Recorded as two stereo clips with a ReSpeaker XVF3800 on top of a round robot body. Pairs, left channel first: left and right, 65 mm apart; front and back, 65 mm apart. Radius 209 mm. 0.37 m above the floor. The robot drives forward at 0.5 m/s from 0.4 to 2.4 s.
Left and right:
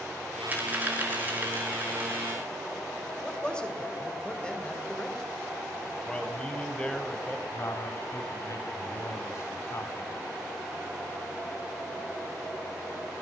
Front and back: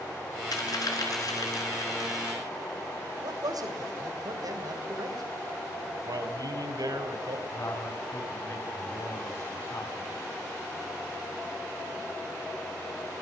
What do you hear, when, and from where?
0.5 s a dropped coin: 25° right, 4.5 m; by 2.3 s 30° right, 3.5 m
3.2 s a man speaking: 165° left, 3.5 m
6.0 s a man speaking: 165° left, 3.5 m
7.5 s a man speaking: 45° left, 5 m